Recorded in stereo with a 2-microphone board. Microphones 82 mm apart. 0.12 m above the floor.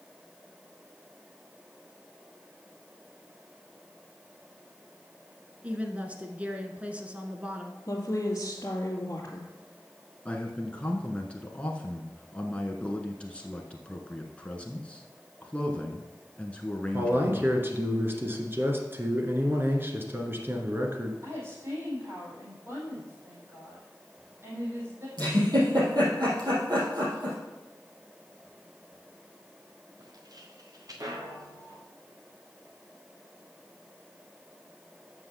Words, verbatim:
Even thus did Girion place us on the bottom. Lovely as starry water. I have been complimented often on my ability to select appropriate presents, clothing, and to arrange... All I care to do is to suggest to anyone anxious to understand the record. I have staying power in abundance, thank God. And it is that...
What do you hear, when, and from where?
5.6 s a woman speaking: 15° right (ahead or behind), 1.2 m
7.9 s a woman speaking: 30° left (ahead or behind), 2.5 m
10.2 s a man speaking: 15° left (ahead or behind), 1.1 m
16.9 s a man speaking: 30° right (ahead or behind), 1.7 m
21.2 s a woman speaking: 35° right (ahead or behind), 5 m
25.2 s a giggle: 60° right (ahead or behind), 4 m
30.0 s footsteps: 55° right (ahead or behind), 1.9 m; by 31.8 s 45° right (ahead or behind), 3 m